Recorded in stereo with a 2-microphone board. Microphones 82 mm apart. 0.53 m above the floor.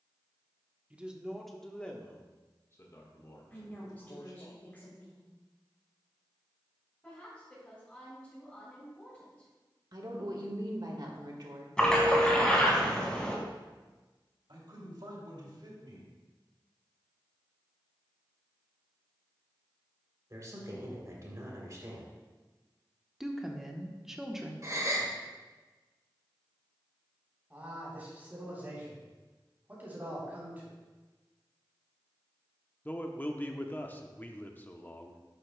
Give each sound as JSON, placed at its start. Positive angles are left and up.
{"t": 0.9, "sound": "a man speaking", "side_deg": -15, "distance_m": 1.0}
{"t": 3.5, "sound": "a woman speaking", "side_deg": 25, "distance_m": 2.5}
{"t": 7.0, "sound": "a woman speaking", "side_deg": 15, "distance_m": 4.0}
{"t": 9.9, "sound": "a woman speaking", "side_deg": -55, "distance_m": 1.5}
{"t": 11.8, "sound": "a splash", "side_deg": 10, "distance_m": 2.0}
{"t": 14.5, "sound": "a man speaking", "side_deg": -60, "distance_m": 3.0}
{"t": 20.3, "sound": "a man speaking", "side_deg": -45, "distance_m": 2.5}
{"t": 23.2, "sound": "a woman speaking", "side_deg": -5, "distance_m": 0.9}
{"t": 24.6, "sound": "a gasp", "side_deg": -40, "distance_m": 2.0}
{"t": 27.5, "sound": "a man speaking", "side_deg": -25, "distance_m": 3.5}
{"t": 32.9, "sound": "a man speaking", "side_deg": 20, "distance_m": 0.7}